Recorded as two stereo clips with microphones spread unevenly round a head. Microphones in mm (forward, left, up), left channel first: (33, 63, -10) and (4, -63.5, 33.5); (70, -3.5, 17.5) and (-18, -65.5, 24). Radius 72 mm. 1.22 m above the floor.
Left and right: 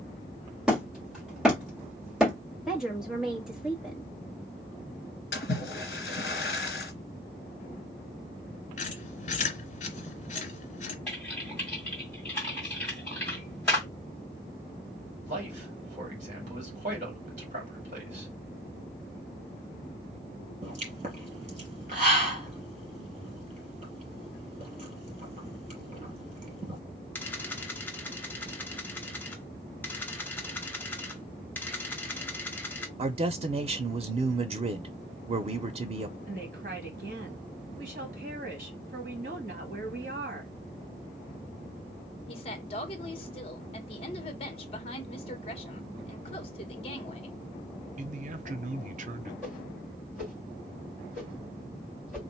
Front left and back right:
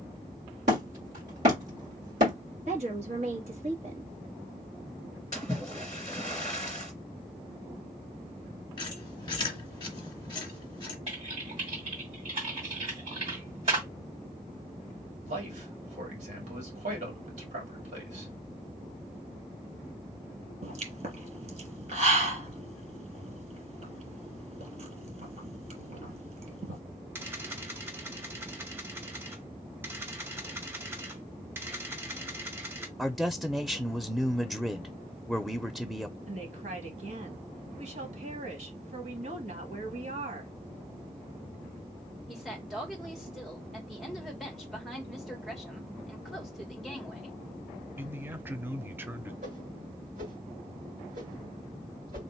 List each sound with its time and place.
0.7 s hammering: straight behind, 1.8 m
2.7 s a woman speaking: 170° left, 1.4 m
5.3 s a splash: 100° left, 1.8 m
8.8 s a squeak: 60° left, 1.2 m
11.1 s typing on a keyboard: 170° left, 2 m
15.2 s a man speaking: 145° right, 2.5 m
20.6 s a pop: 135° right, 2.5 m
27.1 s a camera shutter: 145° left, 0.8 m
33.0 s a man speaking: 55° right, 0.5 m
36.3 s a woman speaking: 140° right, 1.8 m
42.3 s a woman speaking: 125° left, 1.1 m
48.0 s a man speaking: 75° right, 0.7 m
49.4 s a whoosh: straight behind, 2.5 m